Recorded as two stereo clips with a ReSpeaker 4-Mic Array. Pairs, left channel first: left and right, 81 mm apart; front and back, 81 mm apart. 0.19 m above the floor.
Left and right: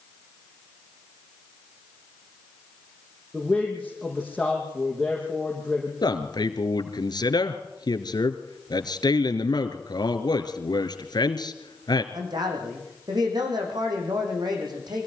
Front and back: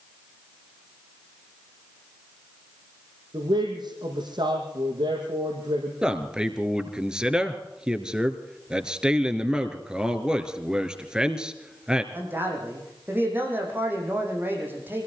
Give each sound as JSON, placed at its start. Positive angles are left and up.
{"t": 3.3, "sound": "a man speaking", "azimuth_deg": 180, "distance_m": 6.0}
{"t": 6.0, "sound": "a man speaking", "azimuth_deg": 100, "distance_m": 2.5}
{"t": 12.1, "sound": "a man speaking", "azimuth_deg": -115, "distance_m": 9.0}